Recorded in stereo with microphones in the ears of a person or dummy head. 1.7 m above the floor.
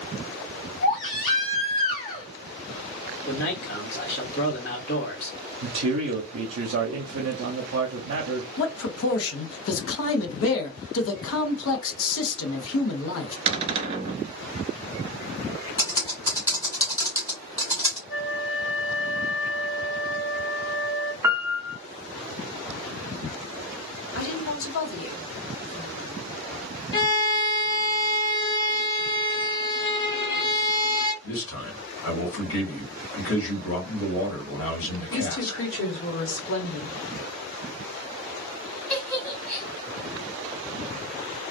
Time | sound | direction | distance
0.8 | a baby crying | 50° left (ahead or behind) | 0.9 m
3.3 | a man speaking | 50° left (ahead or behind) | 1.5 m
5.6 | a man speaking | 70° right (ahead or behind) | 0.6 m
8.6 | a man speaking | 80° left | 0.8 m
13.5 | a cupboard door | 30° right (ahead or behind) | 0.6 m
15.8 | typing on a keyboard | 15° left (ahead or behind) | 0.9 m
18.1 | a flute | 50° left (ahead or behind) | 0.6 m
21.2 | a piano | 25° right (ahead or behind) | 0.6 m
24.1 | a woman speaking | 80° left | 1.4 m
26.9 | a violin | 30° left (ahead or behind) | 0.9 m
31.2 | a man speaking | 65° left (ahead or behind) | 1.4 m
35.1 | a woman speaking | 60° left (ahead or behind) | 1.2 m
38.9 | a giggle | 5° left (ahead or behind) | 0.9 m